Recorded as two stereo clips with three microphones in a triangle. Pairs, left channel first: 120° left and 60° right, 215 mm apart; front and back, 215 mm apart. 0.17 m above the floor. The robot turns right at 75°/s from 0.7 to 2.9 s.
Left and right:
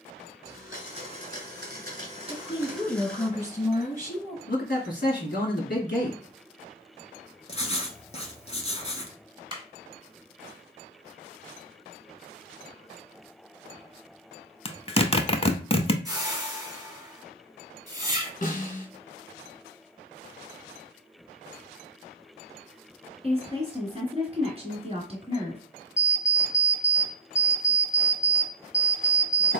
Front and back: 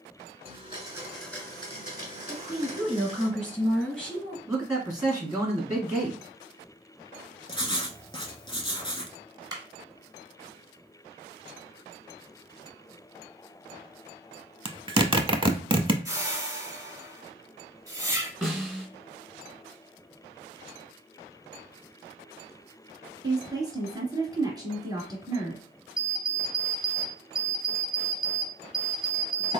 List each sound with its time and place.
0.5 s a blender: 130° right, 2 m; by 3.3 s 35° left, 2 m
2.3 s a woman speaking: 40° left, 2 m; by 4.4 s 90° left, 2 m
4.5 s a man speaking: 95° left, 1.7 m
7.5 s writing: 65° left, 0.8 m
9.5 s a clap: 120° right, 1.6 m
14.7 s a zipper: 140° left, 0.5 m
16.1 s a whoosh: 120° right, 1.2 m
18.4 s a snare drum: 90° left, 2 m
23.2 s a woman speaking: 115° right, 1.8 m
26.0 s an alarm clock: 110° left, 1.1 m